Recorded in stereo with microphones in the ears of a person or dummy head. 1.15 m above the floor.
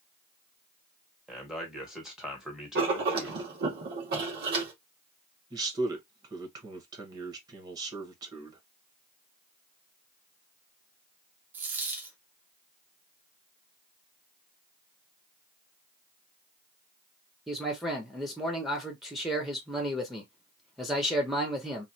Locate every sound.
1.3 s a man speaking: centre (ahead or behind), 1.1 m
2.8 s writing: 60° right (ahead or behind), 1.3 m
5.5 s a man speaking: 25° right (ahead or behind), 1.2 m
11.5 s a dropped coin: 10° right (ahead or behind), 0.5 m
17.5 s a man speaking: 5° right (ahead or behind), 0.7 m